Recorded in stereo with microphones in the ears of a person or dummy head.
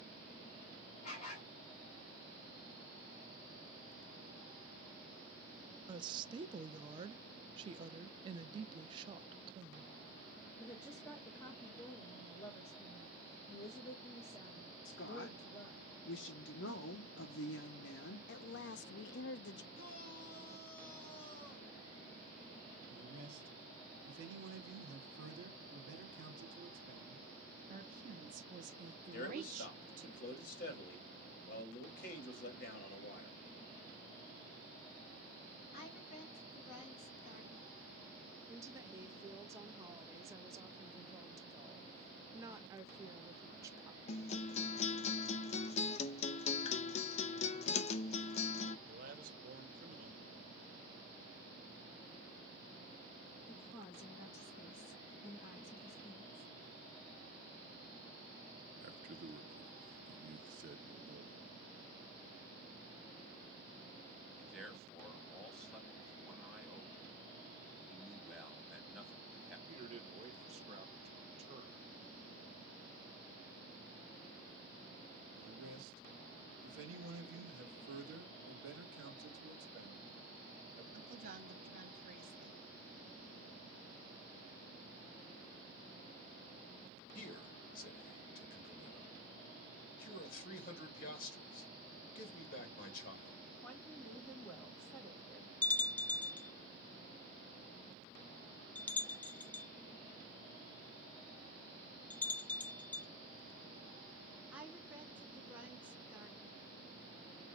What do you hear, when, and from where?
1.0 s a dog barking: 40° left (ahead or behind), 4 m
5.9 s a woman speaking: 30° right (ahead or behind), 0.5 m
10.6 s a woman speaking: 15° left (ahead or behind), 1.7 m
14.8 s a woman speaking: 65° left (ahead or behind), 0.9 m
18.3 s a woman speaking: 65° left (ahead or behind), 0.6 m
19.7 s a shout: 40° left (ahead or behind), 5.5 m
22.9 s a man speaking: 75° right (ahead or behind), 2 m
27.7 s a woman speaking: 40° right (ahead or behind), 0.9 m
29.1 s a man speaking: 55° left (ahead or behind), 2.5 m
35.7 s a woman speaking: 40° left (ahead or behind), 3.5 m
38.5 s a woman speaking: 15° right (ahead or behind), 0.7 m
44.1 s a guitar: 40° left (ahead or behind), 0.5 m
48.9 s a man speaking: 50° right (ahead or behind), 1.3 m
53.5 s a woman speaking: 50° left (ahead or behind), 3.5 m
58.8 s a man speaking: 45° right (ahead or behind), 0.5 m
64.4 s a man speaking: 5° left (ahead or behind), 2 m
69.7 s a man speaking: 35° right (ahead or behind), 1.2 m
75.3 s a man speaking: 80° right, 1.6 m
80.9 s a woman speaking: 50° right (ahead or behind), 1.3 m
87.2 s a man speaking: 50° left (ahead or behind), 2.0 m
93.6 s a woman speaking: 5° left (ahead or behind), 1.3 m
95.6 s a bell: 10° left (ahead or behind), 0.5 m
104.5 s a woman speaking: 10° right (ahead or behind), 1.2 m